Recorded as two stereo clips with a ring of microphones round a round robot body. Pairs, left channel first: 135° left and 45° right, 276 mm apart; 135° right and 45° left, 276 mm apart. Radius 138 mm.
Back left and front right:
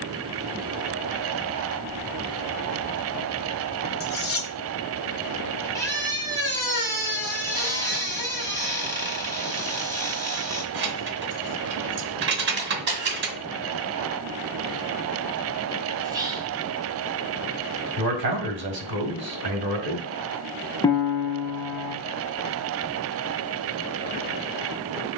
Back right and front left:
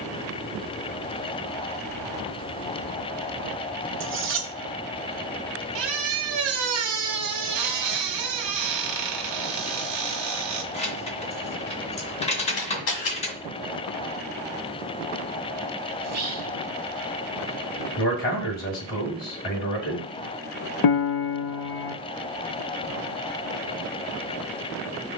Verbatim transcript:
Your counters, I suppose. I interrupted.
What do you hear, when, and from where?
4.0 s cutlery clinking: 85° left, 1.0 m
5.8 s a squeak: 55° left, 1.3 m
10.7 s keys jangling: 75° right, 0.7 m
12.6 s a camera shutter: 95° right, 1.9 m
16.0 s whispering: 20° left, 1.4 m
18.0 s a man speaking: 90° right, 2.0 m
20.8 s a piano: 145° right, 0.5 m